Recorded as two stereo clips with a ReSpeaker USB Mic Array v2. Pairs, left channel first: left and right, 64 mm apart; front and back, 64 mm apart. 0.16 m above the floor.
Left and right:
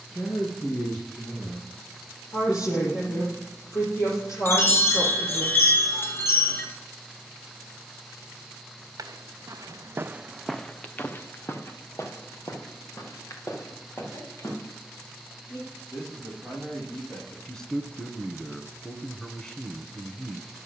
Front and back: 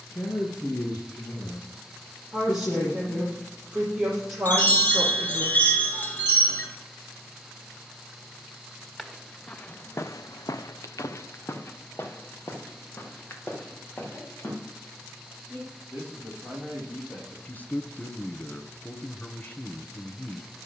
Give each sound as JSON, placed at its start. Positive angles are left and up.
{"t": 0.1, "sound": "a man speaking", "azimuth_deg": 50, "distance_m": 3.0}
{"t": 2.3, "sound": "a woman speaking", "azimuth_deg": 110, "distance_m": 6.0}
{"t": 4.5, "sound": "a chime", "azimuth_deg": 55, "distance_m": 2.5}
{"t": 9.0, "sound": "footsteps", "azimuth_deg": -85, "distance_m": 1.3}
{"t": 15.9, "sound": "a man speaking", "azimuth_deg": 55, "distance_m": 5.5}
{"t": 17.4, "sound": "a man speaking", "azimuth_deg": 25, "distance_m": 1.1}